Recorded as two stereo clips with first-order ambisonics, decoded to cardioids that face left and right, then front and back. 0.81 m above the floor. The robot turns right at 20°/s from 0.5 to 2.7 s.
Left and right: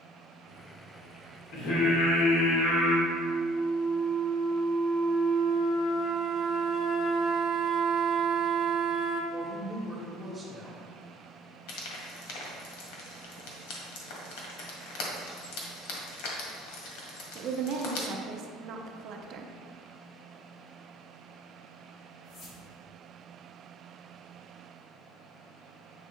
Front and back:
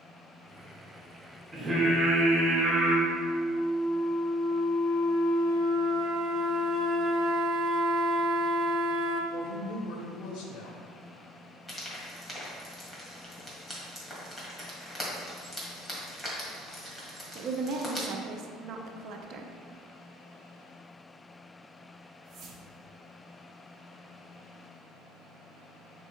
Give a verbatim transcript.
It was a man who suffers, not the collector.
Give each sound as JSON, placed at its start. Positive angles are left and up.
{"t": 1.5, "sound": "singing", "azimuth_deg": 90, "distance_m": 2.5}
{"t": 3.1, "sound": "a flute", "azimuth_deg": -15, "distance_m": 1.0}
{"t": 9.3, "sound": "a woman speaking", "azimuth_deg": 5, "distance_m": 1.9}
{"t": 11.7, "sound": "frying", "azimuth_deg": 80, "distance_m": 1.7}
{"t": 17.4, "sound": "a woman speaking", "azimuth_deg": -135, "distance_m": 0.8}
{"t": 22.2, "sound": "a whoosh", "azimuth_deg": 130, "distance_m": 1.2}